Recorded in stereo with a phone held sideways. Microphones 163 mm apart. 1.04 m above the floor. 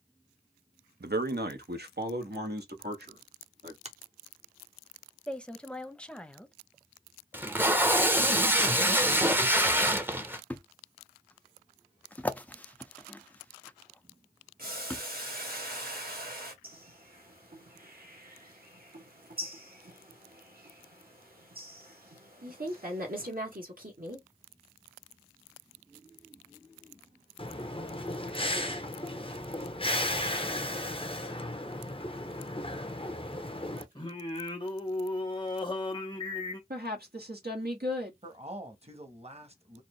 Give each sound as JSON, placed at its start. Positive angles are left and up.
{"t": 1.0, "sound": "a man speaking", "side_deg": -80, "distance_m": 0.6}
{"t": 3.8, "sound": "a finger snap", "side_deg": -45, "distance_m": 0.9}
{"t": 5.3, "sound": "a woman speaking", "side_deg": 5, "distance_m": 0.6}
{"t": 7.3, "sound": "tape being pulled", "side_deg": -15, "distance_m": 0.6}
{"t": 10.5, "sound": "a thud", "side_deg": 10, "distance_m": 0.5}
{"t": 14.6, "sound": "boiling", "side_deg": -65, "distance_m": 1.8}
{"t": 16.6, "sound": "a bird", "side_deg": -65, "distance_m": 1.5}
{"t": 22.4, "sound": "a woman speaking", "side_deg": -60, "distance_m": 1.4}
{"t": 27.4, "sound": "breathing", "side_deg": 35, "distance_m": 0.8}
{"t": 34.0, "sound": "singing", "side_deg": 30, "distance_m": 1.1}
{"t": 36.7, "sound": "a woman speaking", "side_deg": -75, "distance_m": 1.7}
{"t": 38.2, "sound": "a man speaking", "side_deg": -40, "distance_m": 1.1}